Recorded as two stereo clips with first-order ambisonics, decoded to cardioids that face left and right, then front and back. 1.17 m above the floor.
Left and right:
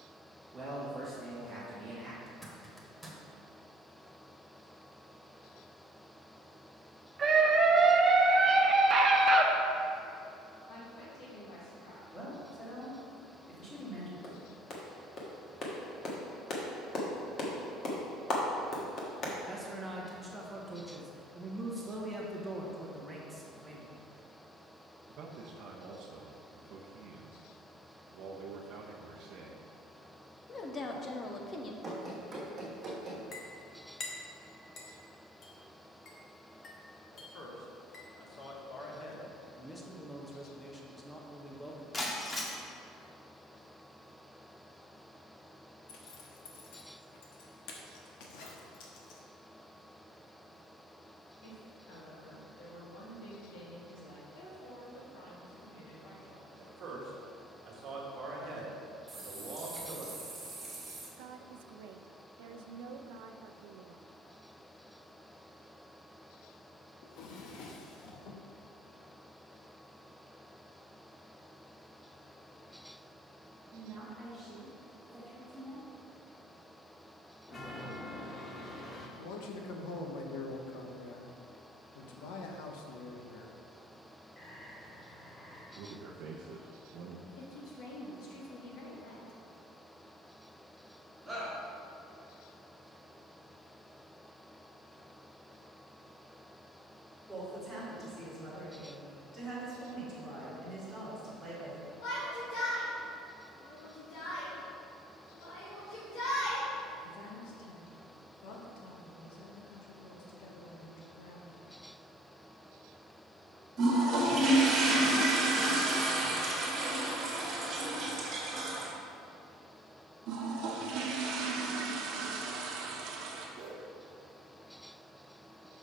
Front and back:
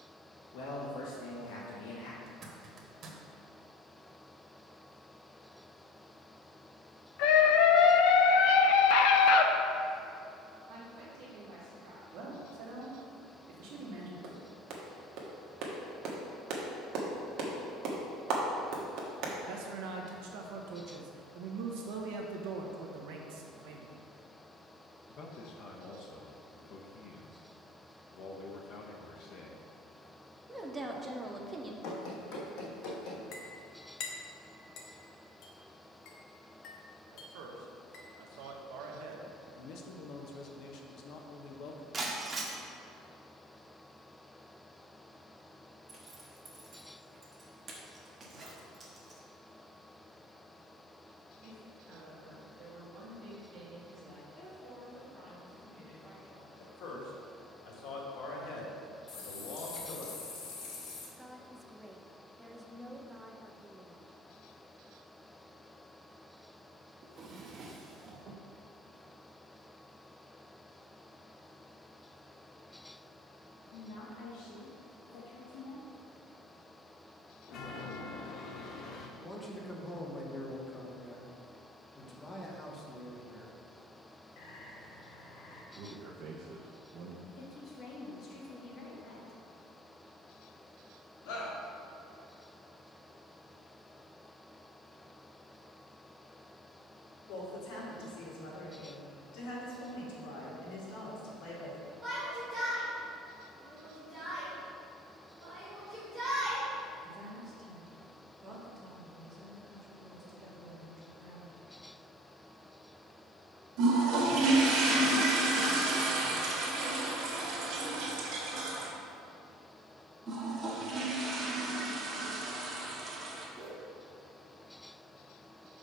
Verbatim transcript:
Well, the first thing will have to be an actor. I'm quite taken by surprise. Well, Sarah, if you imagine it. Esther and I touched off our torches, and we moved slowly out the door toward the ranks of women. About this time also, Phocians, while they were counting, were saying, no doubt general opinion. First, I saw it far ahead. Mister Malone's resignation was not only welcome. First, I saw it far ahead, the long pillar. God is great. There is no God but the Lord. Not by sheep, said Tristina. I want you to come home, my dear old comrade, and to buy a house near here. Look at your faces. It keeps raining. The streets will be very wet. Wolf was happy to see his mother again, to have his pony to ride and his dogs to play with. Why won't you die? Why won't you die? Why won't you die? Around his time, brought the time and his own country close together in the ground.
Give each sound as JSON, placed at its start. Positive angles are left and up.
{"t": 0.5, "sound": "a man speaking", "azimuth_deg": -10, "distance_m": 1.4}
{"t": 2.3, "sound": "a zipper", "azimuth_deg": 170, "distance_m": 1.0}
{"t": 7.2, "sound": "a scream", "azimuth_deg": -20, "distance_m": 0.8}
{"t": 10.7, "sound": "a woman speaking", "azimuth_deg": 135, "distance_m": 1.5}
{"t": 12.1, "sound": "a man speaking", "azimuth_deg": 160, "distance_m": 1.7}
{"t": 14.2, "sound": "a clap", "azimuth_deg": 145, "distance_m": 1.3}
{"t": 19.5, "sound": "a man speaking", "azimuth_deg": -175, "distance_m": 1.2}
{"t": 25.1, "sound": "a man speaking", "azimuth_deg": -45, "distance_m": 0.8}
{"t": 30.5, "sound": "a woman speaking", "azimuth_deg": 115, "distance_m": 0.6}
{"t": 31.8, "sound": "running footsteps", "azimuth_deg": -5, "distance_m": 2.5}
{"t": 33.3, "sound": "a clink", "azimuth_deg": 30, "distance_m": 1.0}
{"t": 37.1, "sound": "a man speaking", "azimuth_deg": 150, "distance_m": 1.2}
{"t": 39.5, "sound": "a man speaking", "azimuth_deg": 10, "distance_m": 0.8}
{"t": 41.9, "sound": "breaking glass", "azimuth_deg": 145, "distance_m": 0.7}
{"t": 45.9, "sound": "a zipper", "azimuth_deg": 110, "distance_m": 1.2}
{"t": 51.4, "sound": "a woman speaking", "azimuth_deg": 120, "distance_m": 2.0}
{"t": 54.3, "sound": "a woman speaking", "azimuth_deg": 90, "distance_m": 2.5}
{"t": 56.6, "sound": "a man speaking", "azimuth_deg": -35, "distance_m": 1.7}
{"t": 59.1, "sound": "a running tap", "azimuth_deg": -10, "distance_m": 2.0}
{"t": 61.2, "sound": "a woman speaking", "azimuth_deg": -95, "distance_m": 0.6}
{"t": 67.0, "sound": "a drawer", "azimuth_deg": 120, "distance_m": 0.8}
{"t": 73.7, "sound": "a woman speaking", "azimuth_deg": -15, "distance_m": 1.1}
{"t": 77.5, "sound": "a chime", "azimuth_deg": 25, "distance_m": 0.9}
{"t": 79.2, "sound": "a man speaking", "azimuth_deg": 75, "distance_m": 1.1}
{"t": 84.4, "sound": "a bird", "azimuth_deg": 15, "distance_m": 1.7}
{"t": 85.7, "sound": "a man speaking", "azimuth_deg": -135, "distance_m": 0.7}
{"t": 87.3, "sound": "a woman speaking", "azimuth_deg": 55, "distance_m": 1.6}
{"t": 91.2, "sound": "a shout", "azimuth_deg": 0, "distance_m": 2.5}
{"t": 97.3, "sound": "a woman speaking", "azimuth_deg": 15, "distance_m": 2.5}
{"t": 102.0, "sound": "a shout", "azimuth_deg": 95, "distance_m": 2.5}
{"t": 107.0, "sound": "a woman speaking", "azimuth_deg": 110, "distance_m": 1.4}
{"t": 113.8, "sound": "a toilet flushing", "azimuth_deg": -145, "distance_m": 1.7}
{"t": 120.3, "sound": "a toilet flushing", "azimuth_deg": -115, "distance_m": 1.1}
{"t": 123.6, "sound": "a whoosh", "azimuth_deg": -130, "distance_m": 1.3}